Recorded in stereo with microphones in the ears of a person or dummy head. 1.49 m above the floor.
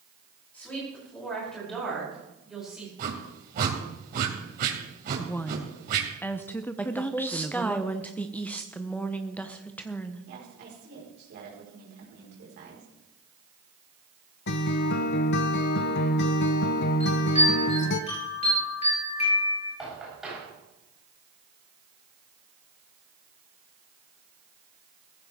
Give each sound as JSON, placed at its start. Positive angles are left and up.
{"t": 0.5, "sound": "a woman speaking", "side_deg": 10, "distance_m": 7.0}
{"t": 3.0, "sound": "a whoosh", "side_deg": -50, "distance_m": 3.0}
{"t": 5.2, "sound": "a woman speaking", "side_deg": 10, "distance_m": 0.7}
{"t": 6.8, "sound": "a woman speaking", "side_deg": 10, "distance_m": 1.0}
{"t": 10.3, "sound": "a woman speaking", "side_deg": -55, "distance_m": 5.0}
{"t": 14.5, "sound": "a guitar", "side_deg": 60, "distance_m": 0.8}
{"t": 17.0, "sound": "a chime", "side_deg": 35, "distance_m": 7.5}
{"t": 19.8, "sound": "knocking", "side_deg": -5, "distance_m": 9.0}